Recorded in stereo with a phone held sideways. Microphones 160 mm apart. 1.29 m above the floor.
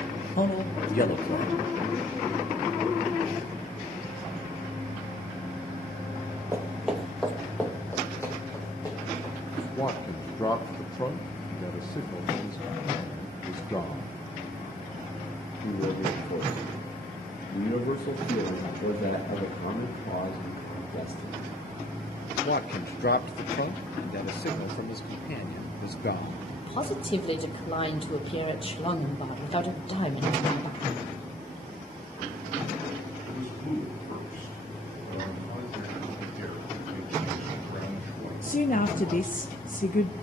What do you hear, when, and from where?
0.4 s a man speaking: 60° left (ahead or behind), 0.9 m
6.5 s footsteps: 15° right (ahead or behind), 1.5 m; by 9.7 s 25° left (ahead or behind), 4 m
9.8 s a man speaking: 25° left (ahead or behind), 0.9 m
15.6 s a man speaking: 70° left (ahead or behind), 1.8 m
22.4 s a man speaking: 85° left, 0.6 m
26.5 s a woman speaking: 35° left (ahead or behind), 1.3 m
33.2 s a man speaking: 55° left (ahead or behind), 6.5 m
38.4 s a woman speaking: 60° left (ahead or behind), 0.7 m